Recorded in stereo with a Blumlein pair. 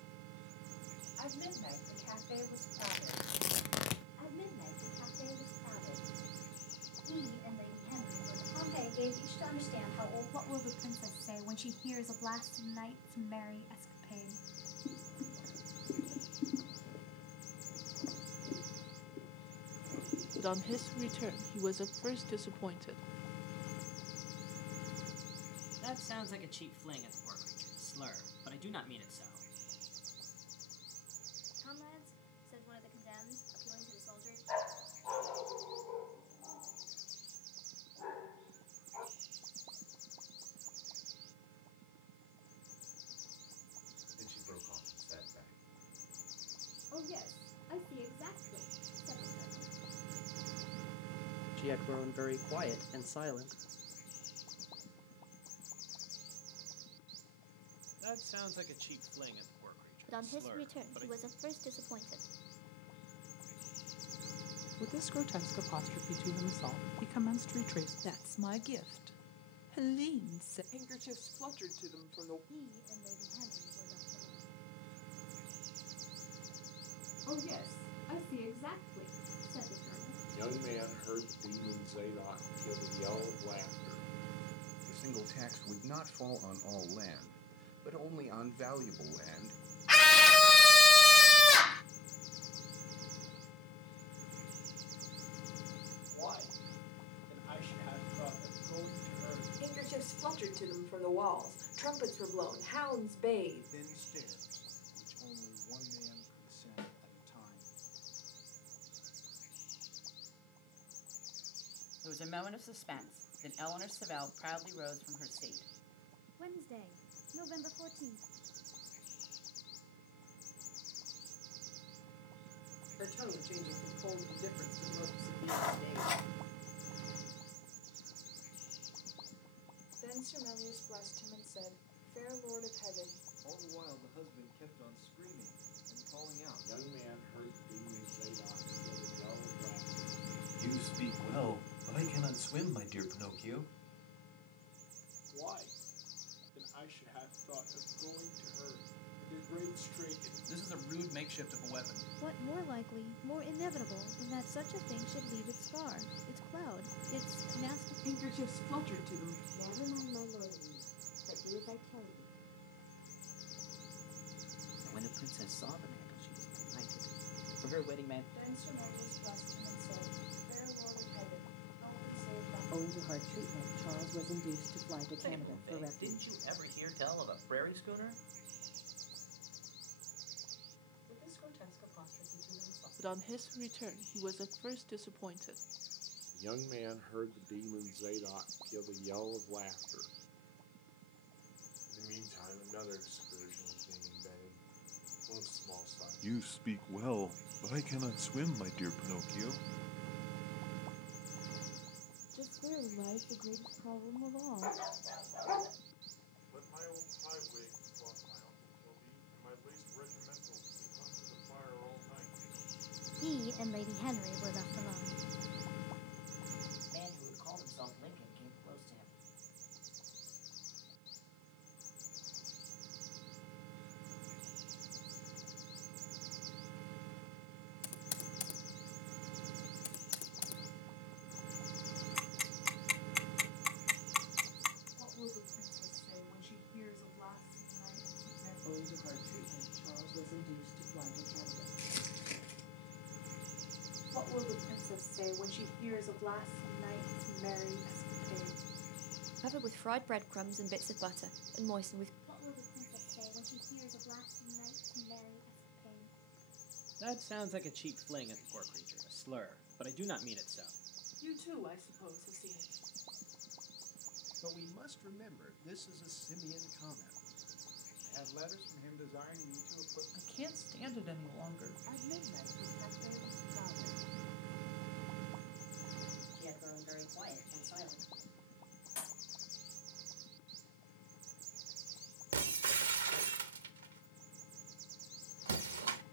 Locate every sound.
1.2 s a woman speaking: 70° left, 6.5 m
2.8 s tearing paper: 40° left, 0.5 m
4.2 s a woman speaking: 60° left, 4.5 m
7.1 s a woman speaking: 60° left, 5 m
8.5 s a woman speaking: 60° left, 6.5 m
10.3 s a woman speaking: 25° left, 2 m
14.8 s boiling: 35° left, 1.1 m
20.4 s a woman speaking: 15° left, 0.6 m
25.8 s a man speaking: 20° left, 1.9 m
31.6 s a woman speaking: 45° left, 1.9 m
34.5 s a dog barking: 35° left, 3 m
44.2 s a man speaking: 70° left, 4.5 m
46.9 s a woman speaking: 45° left, 2 m
51.6 s a woman speaking: 35° left, 0.8 m
58.0 s a man speaking: 65° right, 0.6 m
60.1 s a woman speaking: 45° right, 0.7 m
64.8 s a woman speaking: 35° left, 0.6 m
68.0 s a woman speaking: 45° left, 0.6 m
70.7 s a woman speaking: 20° left, 1.2 m
72.5 s a woman speaking: 25° left, 1.1 m
77.3 s a woman speaking: 30° left, 3 m
80.3 s a man speaking: 45° left, 3 m
84.9 s a man speaking: 35° right, 1.0 m
89.9 s a scream: 20° left, 1.1 m
96.1 s a man speaking: 60° left, 3.5 m
99.6 s a woman speaking: 45° left, 3.5 m
103.7 s a man speaking: 55° left, 1.5 m
106.8 s a snare drum: 55° left, 2.5 m
112.0 s a woman speaking: 20° left, 1.7 m
116.4 s a woman speaking: 50° right, 0.5 m
123.0 s a man speaking: 50° left, 3.5 m
125.4 s writing: 50° left, 2.5 m
130.0 s a woman speaking: 35° left, 2 m
133.4 s a man speaking: 50° left, 1.8 m
136.6 s a man speaking: 60° left, 4.5 m
140.6 s a man speaking: 40° left, 3 m
145.3 s a man speaking: 45° left, 2.5 m
150.5 s a man speaking: 20° left, 1.8 m
152.2 s a woman speaking: 35° left, 0.5 m
158.1 s a woman speaking: 10° left, 1.7 m
159.5 s a woman speaking: 55° left, 1.6 m
164.8 s a man speaking: 50° left, 1.3 m
168.3 s a woman speaking: 70° left, 5.5 m
172.7 s a woman speaking: 5° left, 1.0 m
175.2 s a man speaking: 65° right, 1.0 m
181.1 s a woman speaking: 50° left, 4.5 m
183.0 s a woman speaking: 5° right, 0.8 m
186.3 s a man speaking: 40° right, 0.8 m
191.9 s a man speaking: 55° left, 4 m
196.2 s a man speaking: 5° left, 0.6 m
202.3 s a woman speaking: 50° left, 0.6 m
204.6 s a dog barking: 50° left, 1.6 m
206.5 s a man speaking: 60° left, 6 m
213.2 s a woman speaking: 10° left, 0.7 m
216.9 s a man speaking: 65° left, 6 m
227.8 s typing on a keyboard: 55° left, 1.0 m
232.2 s ticking: 15° left, 0.8 m
235.0 s a woman speaking: 40° left, 4 m
238.7 s a woman speaking: 55° left, 2 m
241.8 s crumpling: 65° left, 1.9 m
244.1 s a woman speaking: 55° left, 4 m
249.4 s a woman speaking: 45° right, 0.6 m
252.3 s a woman speaking: 65° left, 1.8 m
257.0 s a man speaking: 20° right, 0.6 m
261.2 s a woman speaking: 50° left, 3 m
264.4 s a man speaking: straight ahead, 1.3 m
268.0 s a man speaking: 60° left, 1.7 m
270.1 s a woman speaking: 15° left, 1.6 m
271.9 s a woman speaking: 60° right, 0.7 m
276.4 s a woman speaking: 60° left, 5 m
278.9 s a pop: 60° left, 3.5 m
282.3 s breaking glass: 65° right, 0.9 m